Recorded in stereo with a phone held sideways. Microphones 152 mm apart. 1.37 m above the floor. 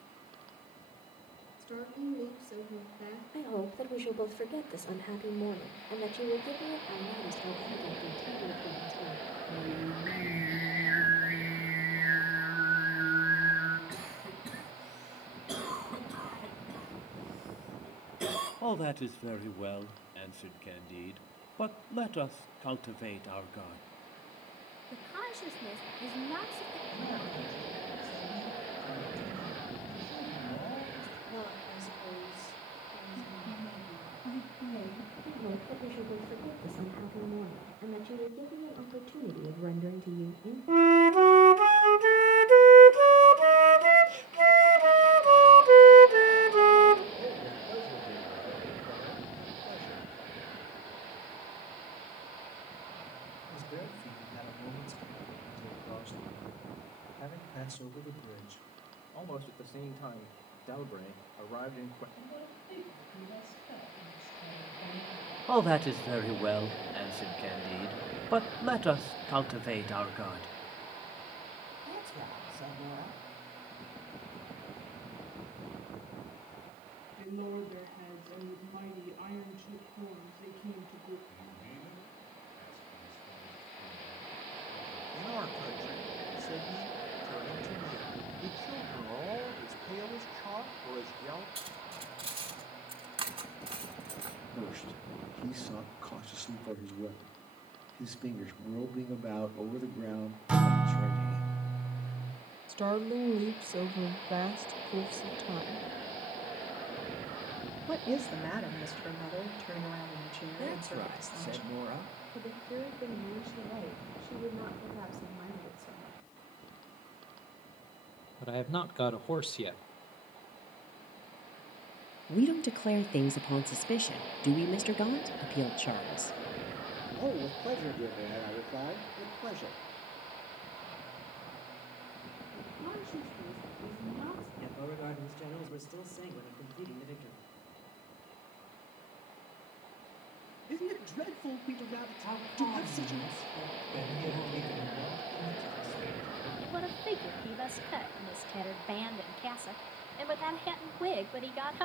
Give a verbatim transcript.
I hope that we shall both forget this unhappy morning, and that you will give me a notice how evident the intended appointments were. All that is very well, answered Candide, but let us cultivate our God. The consciousness is not sufficient. Well, I suppose. I pray, I hope that we shall both forget this unhappy morning, and that you will give me an opportunity of rendering to you in. Having passed over the bridge, almost at the same time, Dalbray arrived in Quebec. All that is very well, answered Candide, but let us cultivate our God. That's right, Senora. They lowered their heads, and with mighty iron-toothed horns they came to grip him. In our country, said he, turning to me, the children are all as pale as chalk or as yellow. First, he sought cautiously for his weapon, his fingers groping about over the ground on his right hand. Startling leaps over vast cliffs of time. What is the matter, Mister Mother, turning around in the chair? That's right, said Nora. For the fear of the news she made, she would not perhaps have minded it so much. But I have not got a horse yet. We don't declare things upon suspicion, do we, Mister Gaunt? Appealed Charles. Oh, with pleasure, dear man, I replied. With pleasure. The consciousness is not... Yet Beauregard and his generals were still sanguine of completing the victory. Isn't it dreadful, Peter Rabbit, to have such a... What a figure he must cut in this tattered band and cassock, and with that hat and wig when he got home.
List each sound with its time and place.
1.6 s a woman speaking: 85° right, 5 m
3.3 s a woman speaking: 80° left, 2 m
6.9 s a woman speaking: 65° left (ahead or behind), 3 m
9.5 s singing: 15° right (ahead or behind), 7.5 m
13.9 s a cough: 5° right (ahead or behind), 9 m
18.6 s a man speaking: 50° left (ahead or behind), 0.7 m
24.9 s a woman speaking: centre (ahead or behind), 2.5 m
26.9 s a man speaking: 85° left, 9 m
31.3 s a woman speaking: 50° left (ahead or behind), 3 m
33.1 s a woman speaking: 55° left (ahead or behind), 7.5 m
35.2 s a woman speaking: 80° right, 1.5 m
40.7 s a flute: 55° right (ahead or behind), 0.6 m
47.1 s a man speaking: 75° right (ahead or behind), 3 m
53.5 s a man speaking: 45° left (ahead or behind), 3 m
59.1 s a man speaking: 55° left (ahead or behind), 1.7 m
62.2 s a woman speaking: 90° left, 7 m
65.5 s a man speaking: 5° right (ahead or behind), 1.1 m
71.8 s a woman speaking: 85° right, 5 m
77.2 s a woman speaking: 85° right, 2.5 m
81.3 s a man speaking: 70° left (ahead or behind), 7 m
85.1 s a man speaking: 20° right (ahead or behind), 1.4 m
91.5 s cutlery clinking: 40° right (ahead or behind), 2.5 m
94.5 s a man speaking: 5° right (ahead or behind), 2 m
100.5 s a guitar: 5° right (ahead or behind), 1.1 m
102.7 s a woman speaking: 35° right (ahead or behind), 0.7 m
107.9 s a woman speaking: centre (ahead or behind), 2.5 m
110.6 s a woman speaking: 70° right (ahead or behind), 0.8 m
112.3 s a woman speaking: 25° right (ahead or behind), 5 m
118.4 s a man speaking: 35° left (ahead or behind), 0.7 m
122.3 s a woman speaking: 60° left (ahead or behind), 0.6 m
127.2 s a man speaking: 50° right (ahead or behind), 2 m
132.5 s a woman speaking: 50° right (ahead or behind), 3 m
134.6 s a man speaking: 55° left (ahead or behind), 3 m
140.7 s a man speaking: 65° left (ahead or behind), 2.5 m
142.2 s a woman speaking: 65° left (ahead or behind), 5 m
143.9 s a man speaking: 55° right (ahead or behind), 8 m
146.6 s a woman speaking: 10° right (ahead or behind), 0.8 m